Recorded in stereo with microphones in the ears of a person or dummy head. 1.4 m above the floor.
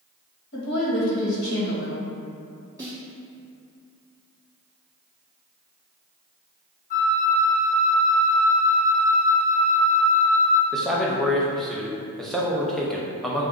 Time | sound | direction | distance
0.5 | a woman speaking | 65° left (ahead or behind) | 1.3 m
2.8 | a snare drum | 15° right (ahead or behind) | 1.9 m
6.9 | a flute | 45° left (ahead or behind) | 0.7 m
10.7 | a man speaking | centre (ahead or behind) | 0.6 m